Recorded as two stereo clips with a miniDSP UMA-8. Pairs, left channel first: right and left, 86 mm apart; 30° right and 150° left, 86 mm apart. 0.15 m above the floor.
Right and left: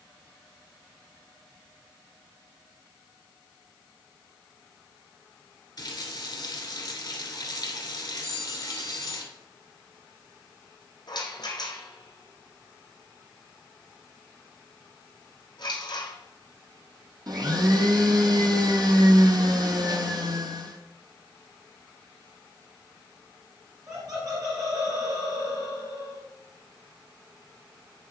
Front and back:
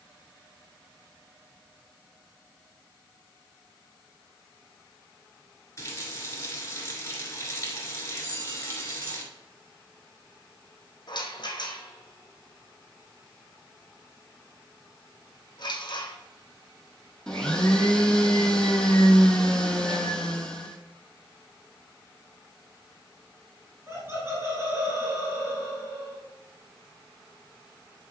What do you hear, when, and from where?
5.8 s a running tap: 75° right, 1.5 m
8.2 s a clink: 60° right, 1.6 m
11.1 s a rattle: 60° right, 1.2 m
17.3 s a blender: 55° left, 0.9 m
23.9 s laughter: 105° left, 1.8 m